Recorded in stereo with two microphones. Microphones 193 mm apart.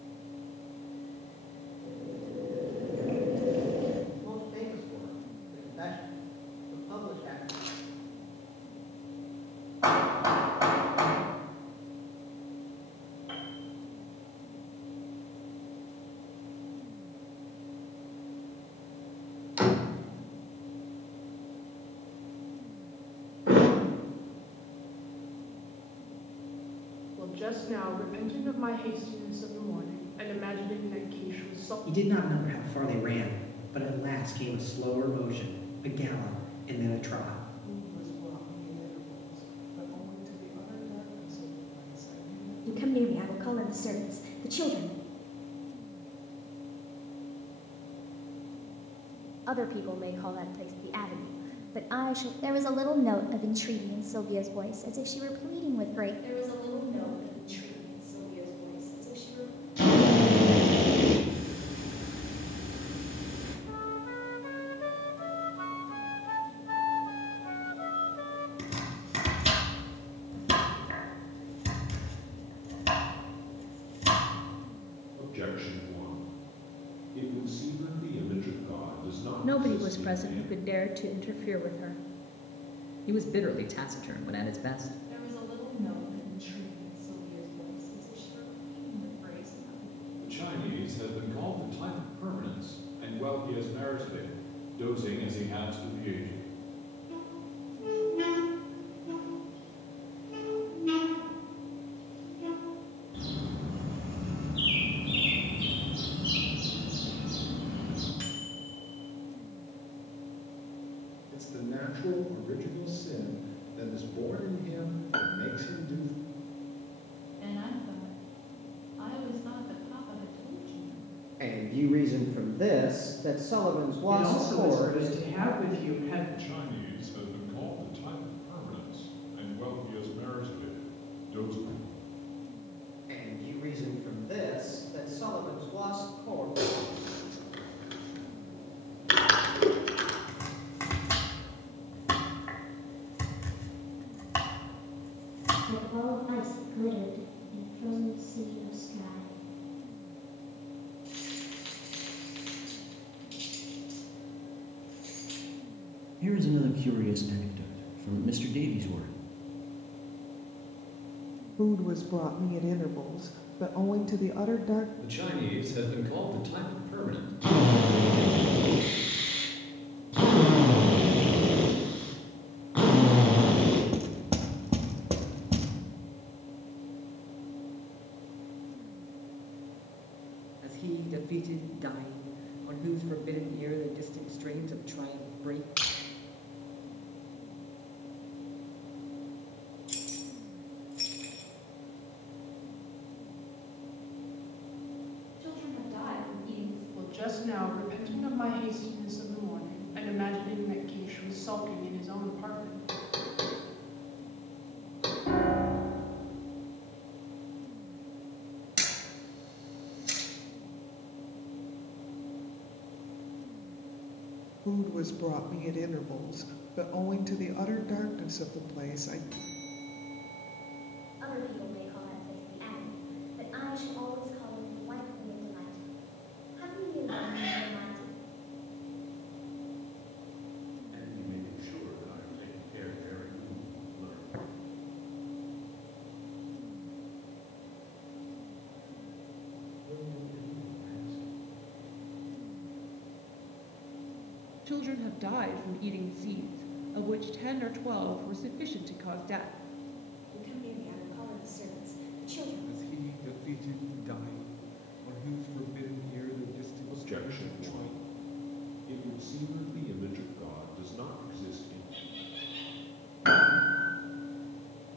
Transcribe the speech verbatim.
Most famous work, The Confession, was published after. Just now, repenting of my hastiness of the morning, and imagining that Kish was so... He did not know how far they ran, but at last came a slower motion, a gallop, and then a trot. You come near me, I will call in the servants, the children. Other people may call that place the Avenue, but I shall... There was a little note of entreaty in Sylvia's voice, as if she were pleading with great... There was a little note of entreaty in Sylvia's voice, as if she were... Objection one. It would seem that the image of God does not... Nobody was present who could dare to interfere with her. He was bitterly taciturn when at his best. There was a little note of entreaty in Sylvia's voice, as if she were pleading with grace. The Chinese has been called the type of permanence, and well he has merited it, dozing as he has to the aged. It's the natural, original sin that is born in him that makes him do. And I thought, I always thought that Papa had told you. And you reason from this that Sullivan's lost court is to have with you had the Chinese has been called the type of permanence, and well he has merited it, dozing. And you reason from this that Sullivan's lost court. Like a ball of ice that glittered in a frozen sea of sky. Here is another curious anecdote from Mister Davies' work. Food was brought me at intervals, but owing to the utter dark... The Chinese have been called the type of permanent. He defeated, dying, on whose forbidden ear the distant strains of triumph break. Children have died from eating. Well, just now, repenting of my hastiness of the morning, and imagining that Kish was sulking in his own apartment. Food was brought me at intervals, but owing to the utter darkness of the place, I... Other people may call that place the Avenue, but I shall always call it the White Way of Delight. How can we be delighted? And you may be sure that I am taking care to every move learn. Children have died from eating seeds, of which ten or twelve were sufficient to cause death. You come near me, I will call in the servants, the children. As he defeated and died, on whose forbidden ear the distant... Objection one. It would seem that the image of God does not exist in...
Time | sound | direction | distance
1.8 | boiling | 20° right (ahead or behind) | 5 m
4.1 | a man speaking | 15° right (ahead or behind) | 2.5 m
7.5 | crushing | 30° right (ahead or behind) | 1.5 m
9.8 | hammering | 15° right (ahead or behind) | 2.5 m
13.3 | a piano | 25° right (ahead or behind) | 4.5 m
19.6 | a door slam | 10° right (ahead or behind) | 1.5 m
23.5 | a thud | 80° right | 1.3 m
27.2 | a woman speaking | 10° right (ahead or behind) | 3 m
31.9 | a man speaking | 60° left (ahead or behind) | 2 m
37.6 | a woman speaking | 15° left (ahead or behind) | 4.5 m
42.7 | a woman speaking | 20° left (ahead or behind) | 1.1 m
49.5 | a woman speaking | 15° right (ahead or behind) | 0.8 m
52.4 | a woman speaking | 15° right (ahead or behind) | 0.8 m
56.2 | a woman speaking | 50° left (ahead or behind) | 4 m
59.8 | a drill | 50° left (ahead or behind) | 2.5 m
61.3 | ticking | 80° left | 1.7 m
63.7 | a flute | 80° left | 0.7 m
68.6 | chopping | 30° right (ahead or behind) | 2.5 m
75.2 | a man speaking | 45° right (ahead or behind) | 1.9 m
79.4 | a woman speaking | 55° left (ahead or behind) | 0.8 m
83.1 | a man speaking | 60° left (ahead or behind) | 0.7 m
85.1 | a woman speaking | 20° right (ahead or behind) | 4 m
90.2 | a man speaking | 25° right (ahead or behind) | 2 m
97.1 | a squeak | 45° left (ahead or behind) | 4.5 m
103.1 | a bird | 75° right (ahead or behind) | 2.5 m
108.2 | a microwave | 75° right (ahead or behind) | 1.4 m
111.3 | a man speaking | 55° left (ahead or behind) | 2.5 m
115.1 | a piano | 30° left (ahead or behind) | 0.5 m
117.4 | a woman speaking | 5° right (ahead or behind) | 1.8 m
121.4 | a man speaking | 40° right (ahead or behind) | 0.7 m
124.1 | a woman speaking | 30° right (ahead or behind) | 5 m
126.3 | a man speaking | 25° left (ahead or behind) | 3.5 m
131.7 | a gunshot | 25° right (ahead or behind) | 2.5 m
133.1 | a man speaking | 35° left (ahead or behind) | 3.5 m
136.6 | typing on a keyboard | 80° right | 1.4 m
140.3 | chopping | 10° left (ahead or behind) | 1.6 m
145.7 | a woman speaking | 45° right (ahead or behind) | 5 m
151.1 | keys jangling | 25° right (ahead or behind) | 4.5 m
156.2 | a man speaking | 45° right (ahead or behind) | 0.8 m
161.6 | a woman speaking | 20° left (ahead or behind) | 0.6 m
165.0 | a man speaking | 55° right (ahead or behind) | 2.5 m
167.4 | a drill | 5° left (ahead or behind) | 3 m
173.9 | knocking | 30° right (ahead or behind) | 0.8 m
180.6 | a man speaking | 65° right (ahead or behind) | 1.0 m
185.8 | crushing | 5° left (ahead or behind) | 5.5 m
189.9 | keys jangling | 70° left (ahead or behind) | 1.4 m
195.4 | a woman speaking | 55° right (ahead or behind) | 3.5 m
196.9 | a woman speaking | centre (ahead or behind) | 4 m
202.9 | knocking | 30° left (ahead or behind) | 1.9 m
205.3 | a piano | 45° left (ahead or behind) | 2 m
208.8 | a camera shutter | 55° right (ahead or behind) | 2 m
214.7 | a woman speaking | 45° left (ahead or behind) | 0.9 m
219.3 | a bell | 5° left (ahead or behind) | 2.5 m
221.2 | a woman speaking | 15° right (ahead or behind) | 4 m
227.1 | a cat meowing | 5° left (ahead or behind) | 4 m
230.9 | a man speaking | 20° right (ahead or behind) | 2.5 m
234.3 | tapping | 65° right (ahead or behind) | 1.8 m
239.8 | a man speaking | 70° right (ahead or behind) | 2.5 m
244.7 | a woman speaking | 55° right (ahead or behind) | 0.8 m
250.3 | a woman speaking | 30° right (ahead or behind) | 2.5 m
252.7 | a man speaking | 60° left (ahead or behind) | 1.0 m
256.9 | a man speaking | 35° right (ahead or behind) | 0.9 m
261.9 | laughter | 65° right (ahead or behind) | 1.5 m
263.2 | a piano | 75° right (ahead or behind) | 1.7 m